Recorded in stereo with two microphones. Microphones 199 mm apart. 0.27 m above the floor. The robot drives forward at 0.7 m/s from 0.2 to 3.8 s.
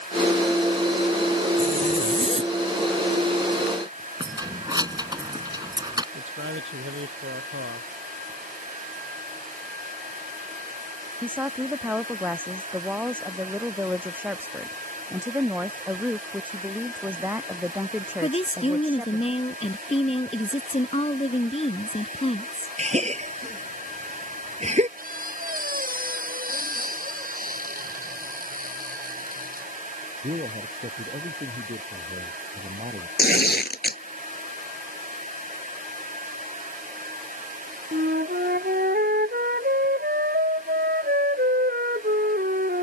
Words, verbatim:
It's too heavy for our car. He saw through the powerful glasses the walls of the little village of Sharpsburg, and to the north a roof which he believed was that of the Dunkard Church. For this union of the male and female exists in all living beings and plants. Vera had accepted everything he did for her as a model.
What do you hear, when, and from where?
1.6 s a zipper: 45° right (ahead or behind); by 2.5 s 35° right (ahead or behind)
4.2 s keys jangling: 20° right (ahead or behind)
6.1 s a man speaking: 80° right
11.2 s a woman speaking: 10° right (ahead or behind)
18.2 s a woman speaking: 30° left (ahead or behind)
22.8 s a gasp: 35° right (ahead or behind)
25.0 s a squeak: 45° right (ahead or behind)
30.2 s a man speaking: 35° right (ahead or behind)
33.2 s tearing paper: 55° left (ahead or behind)
37.9 s a flute: 50° right (ahead or behind)